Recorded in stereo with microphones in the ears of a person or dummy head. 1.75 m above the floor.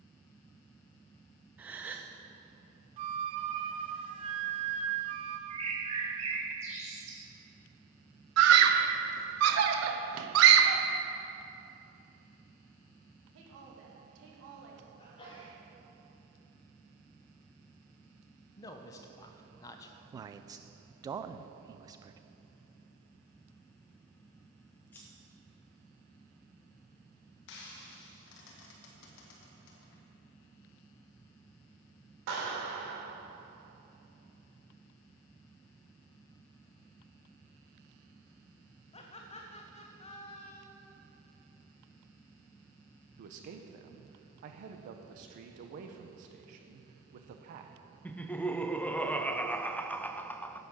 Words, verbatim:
No, Mister Pumpkin, not yet. Why, it's dawn, he whispered. To escape them, I headed up the street away from the station with the pack.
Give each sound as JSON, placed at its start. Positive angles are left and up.
{"t": 1.6, "sound": "a gasp", "side_deg": -15, "distance_m": 0.8}
{"t": 3.0, "sound": "a flute", "side_deg": -35, "distance_m": 0.7}
{"t": 5.5, "sound": "a bird", "side_deg": -40, "distance_m": 1.5}
{"t": 8.4, "sound": "a scream", "side_deg": -80, "distance_m": 1.1}
{"t": 13.3, "sound": "a woman speaking", "side_deg": -80, "distance_m": 2.5}
{"t": 15.0, "sound": "a sneeze", "side_deg": 30, "distance_m": 2.5}
{"t": 18.6, "sound": "a man speaking", "side_deg": 20, "distance_m": 0.7}
{"t": 20.1, "sound": "a man speaking", "side_deg": -25, "distance_m": 0.6}
{"t": 24.9, "sound": "scissors", "side_deg": 10, "distance_m": 2.5}
{"t": 27.5, "sound": "frying", "side_deg": 60, "distance_m": 1.3}
{"t": 32.3, "sound": "a clap", "side_deg": -70, "distance_m": 4.0}
{"t": 38.9, "sound": "laughter", "side_deg": 30, "distance_m": 1.1}
{"t": 43.2, "sound": "a man speaking", "side_deg": -50, "distance_m": 1.0}
{"t": 48.0, "sound": "laughter", "side_deg": 10, "distance_m": 0.5}